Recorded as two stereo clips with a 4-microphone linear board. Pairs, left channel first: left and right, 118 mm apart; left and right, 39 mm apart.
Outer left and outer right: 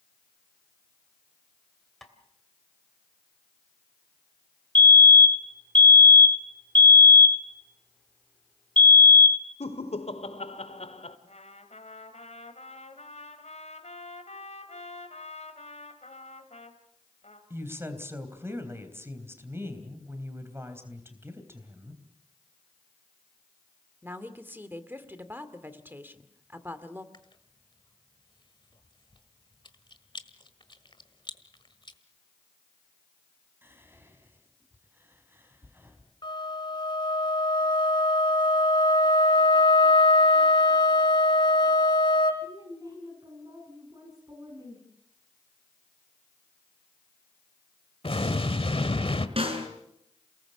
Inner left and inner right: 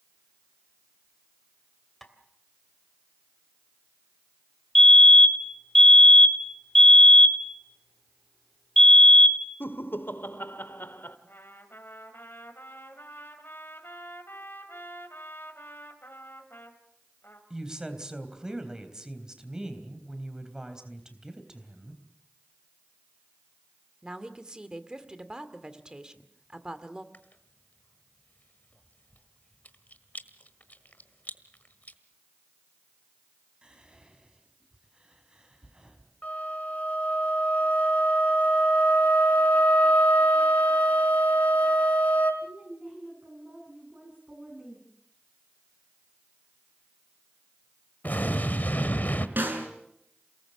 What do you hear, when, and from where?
2.0 s tapping: 5° left (ahead or behind), 3 m
4.8 s a fire alarm: 10° left (ahead or behind), 3 m
9.6 s laughter: 70° left (ahead or behind), 2 m
11.3 s a trumpet: 75° left (ahead or behind), 3 m
17.5 s a woman speaking: 20° right (ahead or behind), 3.5 m
24.0 s a woman speaking: 15° right (ahead or behind), 2 m
27.1 s chewing: 45° left (ahead or behind), 1.6 m
33.6 s whispering: 20° right (ahead or behind), 4 m
36.2 s a flute: 40° left (ahead or behind), 3.5 m
42.4 s a woman speaking: 35° right (ahead or behind), 5.5 m
48.0 s an explosion: 50° left (ahead or behind), 1.5 m
49.4 s a snare drum: 55° right (ahead or behind), 5 m